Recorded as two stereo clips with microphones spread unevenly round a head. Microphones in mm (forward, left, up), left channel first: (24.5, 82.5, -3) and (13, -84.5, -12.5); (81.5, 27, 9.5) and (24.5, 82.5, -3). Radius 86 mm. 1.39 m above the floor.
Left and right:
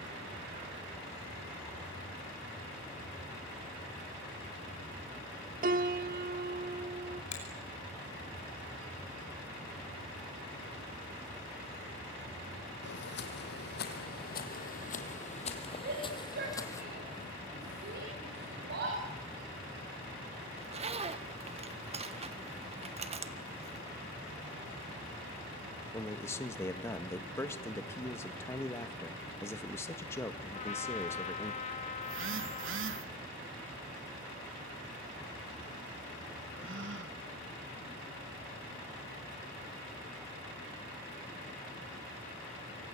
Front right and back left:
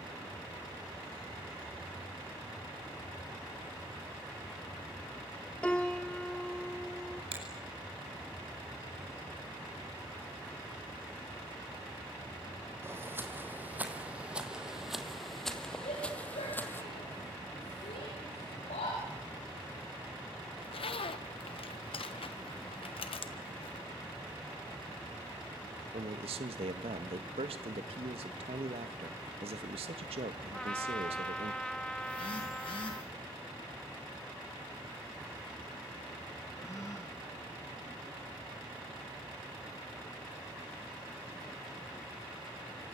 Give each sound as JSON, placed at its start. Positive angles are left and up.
{"t": 5.6, "sound": "a piano", "azimuth_deg": -110, "distance_m": 1.1}
{"t": 7.3, "sound": "a finger snap", "azimuth_deg": 140, "distance_m": 8.0}
{"t": 12.8, "sound": "footsteps", "azimuth_deg": 75, "distance_m": 4.5}
{"t": 15.8, "sound": "a shout", "azimuth_deg": -65, "distance_m": 6.0}
{"t": 20.6, "sound": "a zipper", "azimuth_deg": -40, "distance_m": 1.5}
{"t": 25.9, "sound": "a man speaking", "azimuth_deg": 165, "distance_m": 1.4}
{"t": 30.5, "sound": "a trumpet", "azimuth_deg": 35, "distance_m": 1.4}
{"t": 32.0, "sound": "a phone buzzing", "azimuth_deg": -85, "distance_m": 2.0}
{"t": 36.5, "sound": "a gasp", "azimuth_deg": -120, "distance_m": 1.8}